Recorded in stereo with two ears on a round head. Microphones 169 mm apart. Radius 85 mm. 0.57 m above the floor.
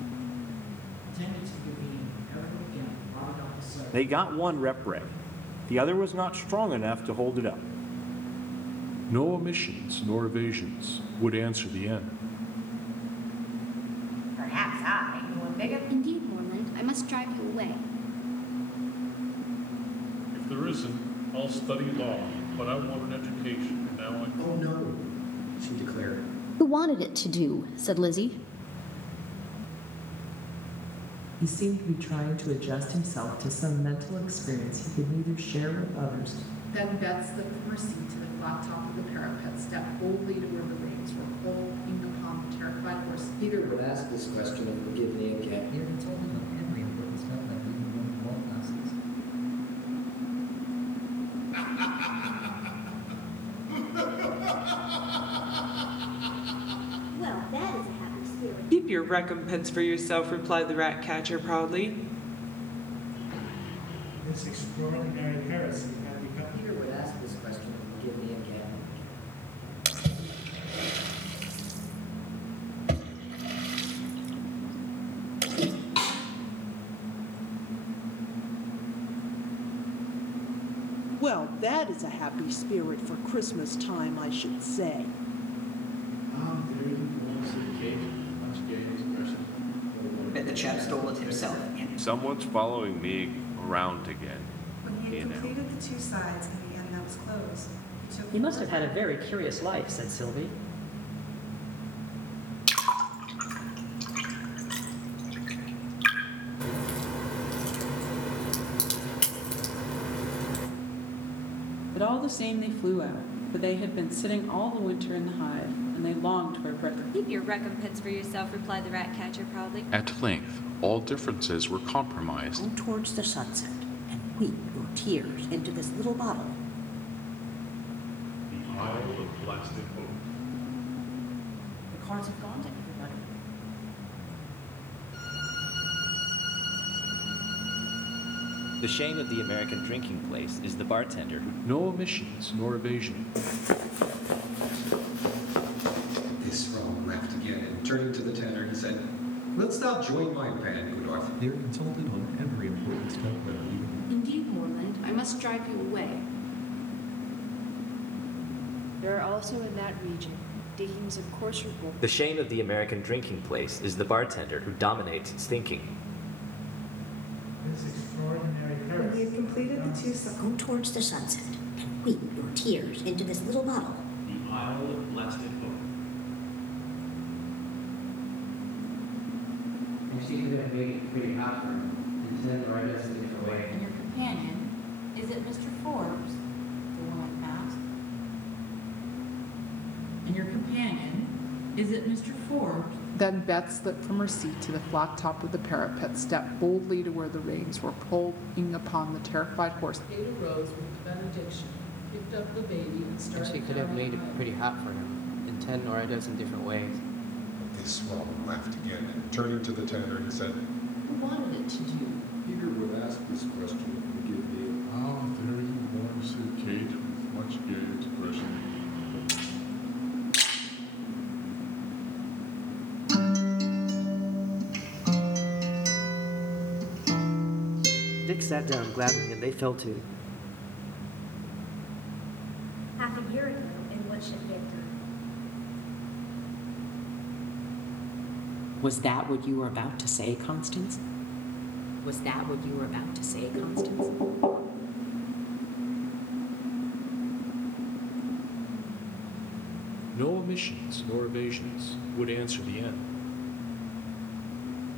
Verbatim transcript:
attended to the meeting, ever again brought up the subject. They got one rep reg. The other was not strong enough to hold it up. No omissions nor evasions would answer the end. Perhaps I know a bigger. Indeed, Moreland, I must drive you away. If there isn't, I'll study law, but I want an education. Now I. Oh no, she declared. Who wanted it to do? Said Lizzie. He seemed to be trying to adjust himself to some mental experience he could neither share with others. Then Beth slipped from her seat to the flat top of the parapet, stepped boldly to where the reins were holding upon the terrified horse. Peter would ask this question of McGivney and Camp. Here it's only not Henry, but it's not like even one of the wall classes. Well, that is a happy spirit. Keep your recompense for yourself, replied the rat catcher proudly. This extraordinary heresy had become. Peter would ask this question of McGivney and Camp. Well, that is a happy spirit for Christmas time, I should say. Ah, there was a cake, much gay expression. Bet the chap stole it himself. Someone's following me around again. When he had completed the two sides and the end that was closed, he took. He must have had a very curious life, said Sylvie. But all the same, they flew out, for they had been sitting all the winter in the hive, and they longed for a breath of. Keep your recompense for yourself, replied the rat catcher proudly. At length, all differences were compromised. Go towards the sunset and weep your tears into this little bottle. The Isle of Blasted Hope. The cards have gone to everybody. The shame of the American drinking place is the bartender who... No omissions nor evasion. This wrong laughed again, and turning to the tenor, he said, "Wilt thou join my band, good Arthur?" They are consulted on every important step that are leaving. Indeed, Moreland, I must drive you away. There are also in that region diggings of coarser gold. The shame of the American drinking place is the bartender who dominates its thinking. This extraordinary heresy. When he had completed the two sides, go towards the sunset and weep your tears into this little bottle. The Isle of Blasted Hope. You see you're going to make it pretty hot for him. He's in the right us a different way. And your companion, is it Mister Forbes? The woman asked. And your companion, is it Mister Forbes? Then Beth slipped from her seat to the flat top of the parapet, stepped boldly to where the reins were pulling upon the terrified horse. Kate arose with benediction, picked up the baby, and started. And she could have made it pretty hot for him, in ten or a dozen different ways. The swallow laughed again, and turning to the tenor, he said, "Who wanted it to do?" Peter would ask this question and give me. Ah, there you are, said Kate, with much gay expression. Dick sat down gladly, and they fell to. Half a year ago, and what should he have done? Was that what you were about to say, Constance? Was that what you were about to say, Constance? No omissions nor evasions would answer the end.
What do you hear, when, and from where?
1.1 s a man speaking: 75° left (ahead or behind), 8.5 m; by 4.9 s 50° left (ahead or behind), 5.5 m
3.9 s a man speaking: 10° right (ahead or behind), 0.6 m
9.1 s a man speaking: 10° right (ahead or behind), 0.8 m
14.4 s a woman speaking: 5° right (ahead or behind), 4.5 m
15.9 s a woman speaking: 45° right (ahead or behind), 1.2 m
20.3 s a man speaking: centre (ahead or behind), 3 m
24.4 s a man speaking: 50° left (ahead or behind), 6.5 m
26.6 s a woman speaking: 20° left (ahead or behind), 0.6 m
31.4 s a woman speaking: 10° left (ahead or behind), 3.5 m
36.7 s a woman speaking: 65° left (ahead or behind), 8 m
43.4 s a man speaking: 80° left, 9 m
45.7 s a man speaking: 25° left (ahead or behind), 5 m
51.5 s laughter: 80° left, 8 m
57.1 s a woman speaking: 30° left (ahead or behind), 1.9 m
58.7 s a woman speaking: 5° left (ahead or behind), 1.3 m
64.2 s a man speaking: 65° left (ahead or behind), 9.5 m
66.5 s a man speaking: 80° left, 8 m
69.8 s a splash: 40° right (ahead or behind), 3 m
76.0 s a snare drum: 30° left (ahead or behind), 5.5 m
81.1 s a woman speaking: 30° left (ahead or behind), 0.7 m
86.2 s a man speaking: 70° left (ahead or behind), 9 m
90.3 s a man speaking: centre (ahead or behind), 4.5 m
92.0 s a man speaking: 5° right (ahead or behind), 0.8 m
94.8 s a woman speaking: 70° left (ahead or behind), 4.5 m
98.3 s a man speaking: 25° right (ahead or behind), 1.2 m
102.7 s a splash: 5° left (ahead or behind), 2 m
106.6 s a crack: 5° left (ahead or behind), 2 m
112.0 s a woman speaking: 25° left (ahead or behind), 1.3 m
117.1 s a woman speaking: centre (ahead or behind), 1.2 m
119.9 s a man speaking: 5° left (ahead or behind), 0.8 m
122.5 s a woman speaking: 10° right (ahead or behind), 1.1 m
128.5 s a man speaking: 30° left (ahead or behind), 3 m
131.9 s a woman speaking: centre (ahead or behind), 3 m
135.1 s a violin: 85° left, 7 m
138.8 s a man speaking: 30° left (ahead or behind), 0.7 m
141.6 s a man speaking: 5° right (ahead or behind), 0.9 m
143.3 s running footsteps: 55° left (ahead or behind), 1.5 m; by 146.2 s 70° left (ahead or behind), 3.5 m
146.3 s a man speaking: 80° left, 7.5 m
151.4 s a man speaking: 55° right (ahead or behind), 2.5 m
154.1 s a woman speaking: 50° left (ahead or behind), 1.8 m
159.0 s a woman speaking: 35° right (ahead or behind), 1.2 m
162.0 s a man speaking: 15° left (ahead or behind), 1.1 m
167.6 s a man speaking: 70° left (ahead or behind), 3 m
169.0 s a woman speaking: 60° left (ahead or behind), 2 m
170.4 s a woman speaking: 45° left (ahead or behind), 2 m
174.2 s a man speaking: 45° left (ahead or behind), 5.5 m
180.1 s a man speaking: 80° left, 9.5 m
183.7 s a woman speaking: 20° left (ahead or behind), 4 m
190.2 s a woman speaking: 55° left (ahead or behind), 6.5 m
193.2 s a woman speaking: 20° left (ahead or behind), 0.7 m
200.1 s a woman speaking: 55° left (ahead or behind), 3 m
203.3 s a man speaking: 25° right (ahead or behind), 1.1 m
207.6 s a man speaking: 15° left (ahead or behind), 2.5 m
211.1 s a woman speaking: 75° left (ahead or behind), 3 m
212.5 s a man speaking: 50° left (ahead or behind), 3.5 m
214.8 s a man speaking: 30° left (ahead or behind), 2.5 m
219.3 s a camera shutter: 55° left (ahead or behind), 5.5 m
223.1 s a guitar: 20° right (ahead or behind), 3 m
228.3 s a man speaking: 10° right (ahead or behind), 0.9 m
233.0 s a woman speaking: 70° left (ahead or behind), 3 m
238.8 s a woman speaking: 30° left (ahead or behind), 0.9 m
242.0 s a woman speaking: 50° left (ahead or behind), 1.3 m
243.5 s knocking: 40° left (ahead or behind), 2.5 m
250.1 s a man speaking: 40° left (ahead or behind), 1.2 m